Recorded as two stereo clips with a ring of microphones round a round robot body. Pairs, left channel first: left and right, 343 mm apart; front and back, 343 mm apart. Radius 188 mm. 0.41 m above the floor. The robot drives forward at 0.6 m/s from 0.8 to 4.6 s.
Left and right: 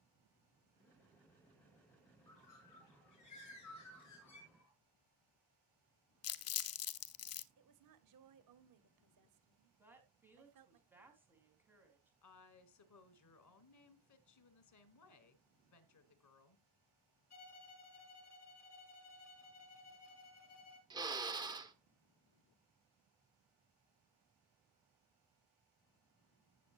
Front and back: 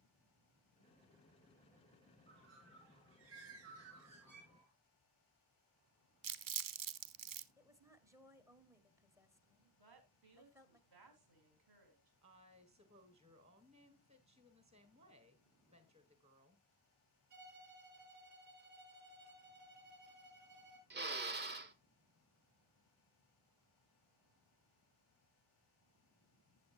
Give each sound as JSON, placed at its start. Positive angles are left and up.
{"t": 2.3, "sound": "a bird", "azimuth_deg": 120, "distance_m": 4.5}
{"t": 6.2, "sound": "crumpling", "azimuth_deg": 140, "distance_m": 0.7}
{"t": 7.6, "sound": "a woman speaking", "azimuth_deg": -100, "distance_m": 2.0}
{"t": 9.8, "sound": "a woman speaking", "azimuth_deg": -175, "distance_m": 4.0}
{"t": 12.2, "sound": "a woman speaking", "azimuth_deg": 110, "distance_m": 1.7}
{"t": 17.3, "sound": "a violin", "azimuth_deg": 135, "distance_m": 2.5}
{"t": 20.9, "sound": "a drill", "azimuth_deg": -160, "distance_m": 1.3}